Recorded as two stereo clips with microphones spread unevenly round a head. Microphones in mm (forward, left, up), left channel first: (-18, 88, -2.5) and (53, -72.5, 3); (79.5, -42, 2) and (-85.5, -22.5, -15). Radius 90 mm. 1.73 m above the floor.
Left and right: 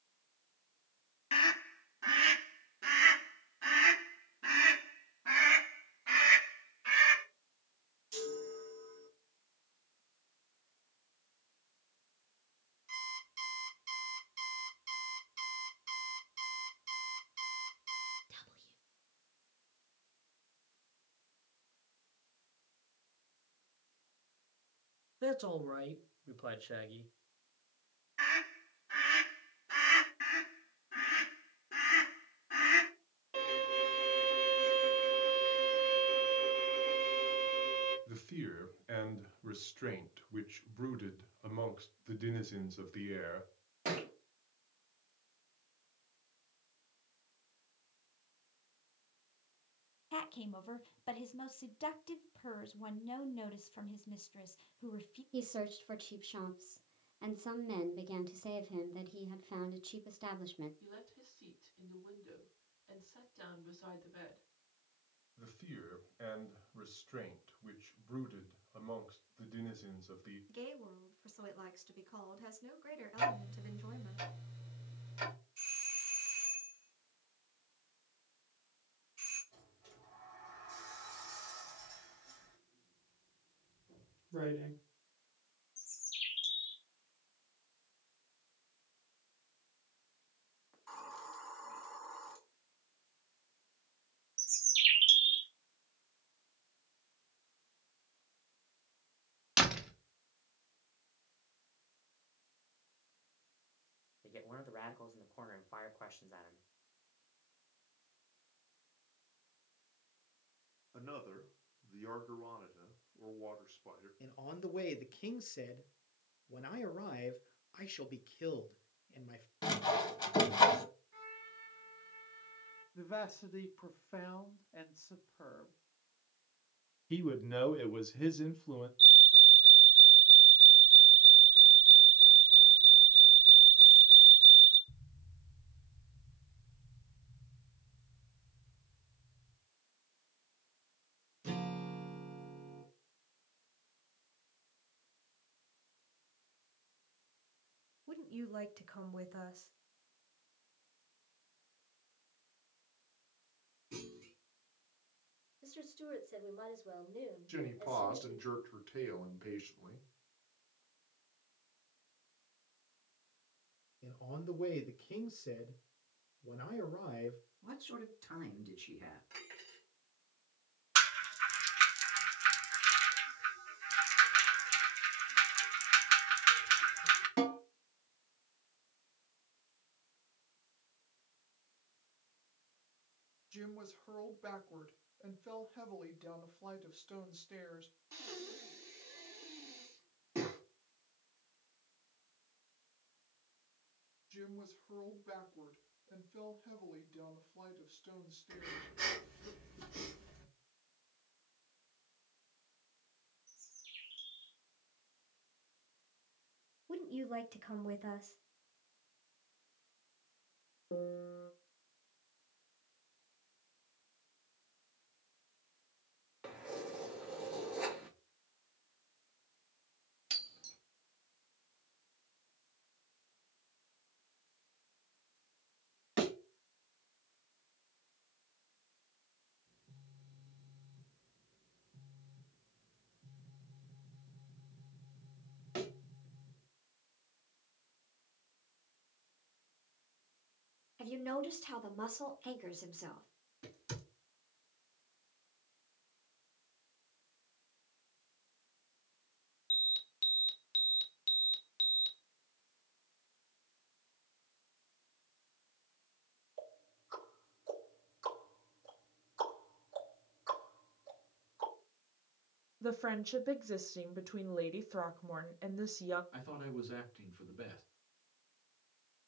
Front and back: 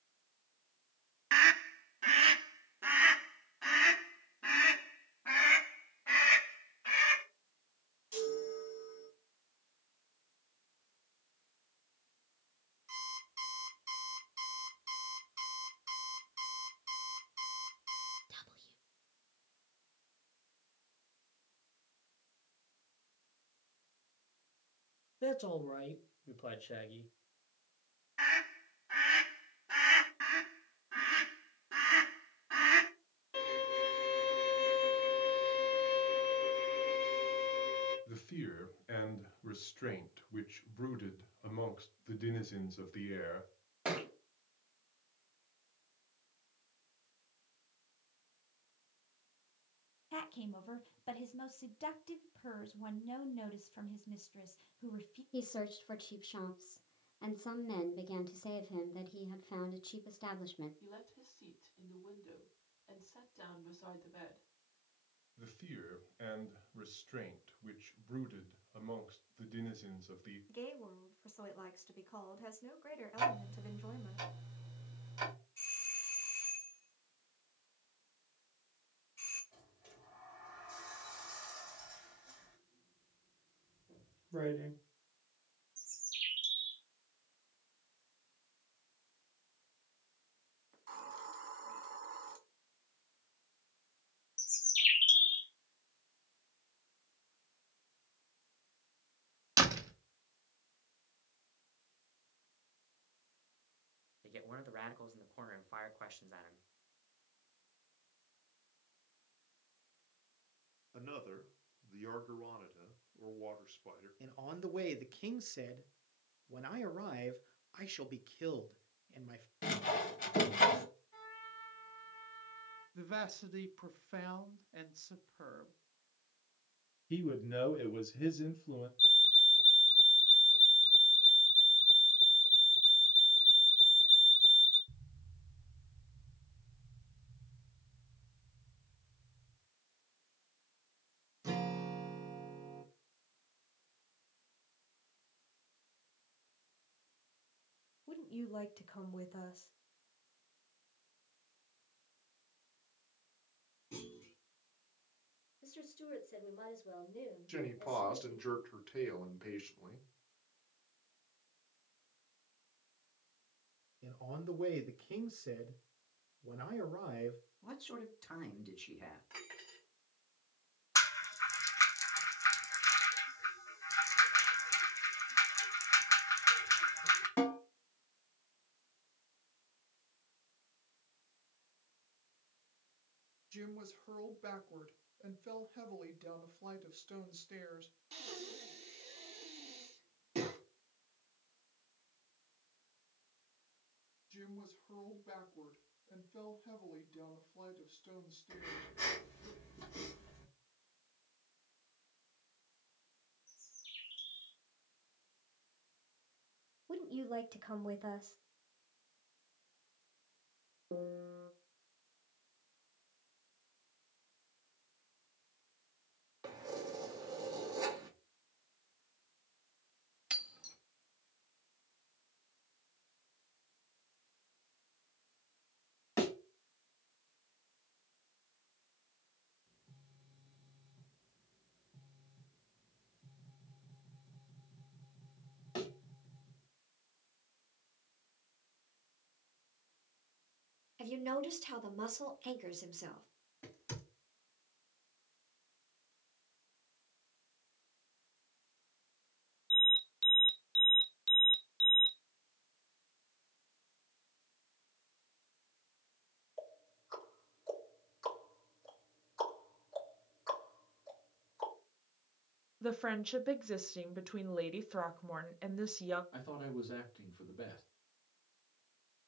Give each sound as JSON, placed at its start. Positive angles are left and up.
{"t": 1.3, "sound": "a scream", "azimuth_deg": 175, "distance_m": 0.5}
{"t": 8.1, "sound": "a chime", "azimuth_deg": -105, "distance_m": 3.5}
{"t": 12.9, "sound": "an alarm clock", "azimuth_deg": -110, "distance_m": 2.0}
{"t": 18.3, "sound": "whispering", "azimuth_deg": -120, "distance_m": 0.5}
{"t": 25.2, "sound": "a man speaking", "azimuth_deg": -55, "distance_m": 0.8}
{"t": 28.2, "sound": "a scream", "azimuth_deg": -105, "distance_m": 3.5}
{"t": 30.2, "sound": "a scream", "azimuth_deg": 165, "distance_m": 0.8}
{"t": 33.3, "sound": "a violin", "azimuth_deg": -15, "distance_m": 1.6}
{"t": 38.1, "sound": "a man speaking", "azimuth_deg": -30, "distance_m": 1.2}
{"t": 43.9, "sound": "a thud", "azimuth_deg": -100, "distance_m": 1.9}
{"t": 50.1, "sound": "a woman speaking", "azimuth_deg": 55, "distance_m": 0.7}
{"t": 55.3, "sound": "a woman speaking", "azimuth_deg": -30, "distance_m": 0.7}
{"t": 60.8, "sound": "a woman speaking", "azimuth_deg": -80, "distance_m": 4.0}
{"t": 65.4, "sound": "a man speaking", "azimuth_deg": -140, "distance_m": 1.2}
{"t": 70.5, "sound": "a woman speaking", "azimuth_deg": -80, "distance_m": 1.2}
{"t": 73.2, "sound": "ticking", "azimuth_deg": -125, "distance_m": 2.0}
{"t": 75.6, "sound": "a doorbell", "azimuth_deg": -80, "distance_m": 3.0}
{"t": 79.5, "sound": "a sliding door", "azimuth_deg": -105, "distance_m": 3.5}
{"t": 81.8, "sound": "writing", "azimuth_deg": -115, "distance_m": 3.0}
{"t": 85.8, "sound": "a bird", "azimuth_deg": 155, "distance_m": 1.0}
{"t": 90.7, "sound": "a hiss", "azimuth_deg": -155, "distance_m": 1.3}
{"t": 94.4, "sound": "a bird", "azimuth_deg": -55, "distance_m": 0.7}
{"t": 99.6, "sound": "a door slam", "azimuth_deg": -140, "distance_m": 0.9}
{"t": 104.2, "sound": "a man speaking", "azimuth_deg": -170, "distance_m": 0.9}
{"t": 110.9, "sound": "a man speaking", "azimuth_deg": -140, "distance_m": 0.9}
{"t": 114.2, "sound": "a man speaking", "azimuth_deg": 145, "distance_m": 0.6}
{"t": 119.6, "sound": "sawing", "azimuth_deg": 45, "distance_m": 0.7}
{"t": 121.1, "sound": "a trumpet", "azimuth_deg": -70, "distance_m": 3.0}
{"t": 123.0, "sound": "a man speaking", "azimuth_deg": -170, "distance_m": 0.6}
{"t": 127.1, "sound": "a man speaking", "azimuth_deg": 30, "distance_m": 1.0}
{"t": 129.0, "sound": "a fire alarm", "azimuth_deg": -45, "distance_m": 1.8}
{"t": 134.9, "sound": "an explosion", "azimuth_deg": 150, "distance_m": 0.6}
{"t": 141.4, "sound": "a guitar", "azimuth_deg": -115, "distance_m": 1.9}
{"t": 148.1, "sound": "a woman speaking", "azimuth_deg": -65, "distance_m": 0.9}
{"t": 153.9, "sound": "a clunk", "azimuth_deg": -80, "distance_m": 3.5}
{"t": 155.6, "sound": "a woman speaking", "azimuth_deg": -35, "distance_m": 1.8}
{"t": 157.5, "sound": "a man speaking", "azimuth_deg": -100, "distance_m": 2.0}
{"t": 164.0, "sound": "a man speaking", "azimuth_deg": 160, "distance_m": 0.8}
{"t": 167.6, "sound": "a man speaking", "azimuth_deg": -95, "distance_m": 2.0}
{"t": 169.3, "sound": "cutlery clinking", "azimuth_deg": -105, "distance_m": 3.5}
{"t": 170.9, "sound": "a rattle", "azimuth_deg": -80, "distance_m": 0.6}
{"t": 177.4, "sound": "a snare drum", "azimuth_deg": -80, "distance_m": 2.5}
{"t": 183.5, "sound": "a woman speaking", "azimuth_deg": -150, "distance_m": 1.1}
{"t": 188.1, "sound": "breathing", "azimuth_deg": -140, "distance_m": 1.1}
{"t": 194.3, "sound": "a woman speaking", "azimuth_deg": -65, "distance_m": 3.5}
{"t": 198.5, "sound": "breathing", "azimuth_deg": -80, "distance_m": 3.5}
{"t": 203.5, "sound": "a bird", "azimuth_deg": -65, "distance_m": 3.5}
{"t": 206.9, "sound": "a woman speaking", "azimuth_deg": -120, "distance_m": 1.1}
{"t": 210.9, "sound": "a piano", "azimuth_deg": 140, "distance_m": 0.6}
{"t": 216.4, "sound": "keys jangling", "azimuth_deg": -140, "distance_m": 0.9}
{"t": 220.3, "sound": "breaking glass", "azimuth_deg": -100, "distance_m": 1.3}
{"t": 226.2, "sound": "a thud", "azimuth_deg": -75, "distance_m": 3.0}
{"t": 229.7, "sound": "a phone buzzing", "azimuth_deg": -95, "distance_m": 1.6}
{"t": 235.8, "sound": "a thud", "azimuth_deg": -60, "distance_m": 2.5}
{"t": 241.0, "sound": "a woman speaking", "azimuth_deg": -145, "distance_m": 1.1}
{"t": 243.6, "sound": "a crack", "azimuth_deg": -85, "distance_m": 4.0}
{"t": 249.7, "sound": "an alarm", "azimuth_deg": 85, "distance_m": 0.6}
{"t": 256.6, "sound": "ticking", "azimuth_deg": -90, "distance_m": 3.5}
{"t": 262.8, "sound": "a woman speaking", "azimuth_deg": -95, "distance_m": 0.5}
{"t": 266.3, "sound": "a man speaking", "azimuth_deg": -70, "distance_m": 2.5}